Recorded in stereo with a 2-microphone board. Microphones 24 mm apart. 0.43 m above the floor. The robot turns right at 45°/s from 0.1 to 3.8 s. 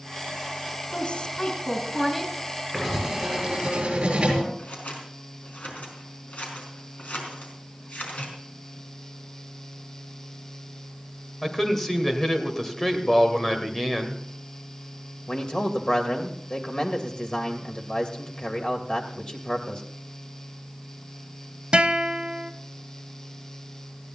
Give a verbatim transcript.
So spiteful, Cornet. I couldn't seem to hit it with a straight ball when I began. When he told the brethren, they commended his design and advised him to carry out that which he purposed.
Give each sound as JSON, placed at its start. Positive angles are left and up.
{"t": 0.9, "sound": "a woman speaking", "azimuth_deg": 120, "distance_m": 3.0}
{"t": 2.7, "sound": "writing", "azimuth_deg": 170, "distance_m": 6.5}
{"t": 4.6, "sound": "scissors", "side_deg": 75, "distance_m": 4.5}
{"t": 11.4, "sound": "a man speaking", "side_deg": 10, "distance_m": 2.0}
{"t": 15.3, "sound": "a man speaking", "side_deg": 40, "distance_m": 2.0}
{"t": 21.7, "sound": "a guitar", "side_deg": -45, "distance_m": 0.7}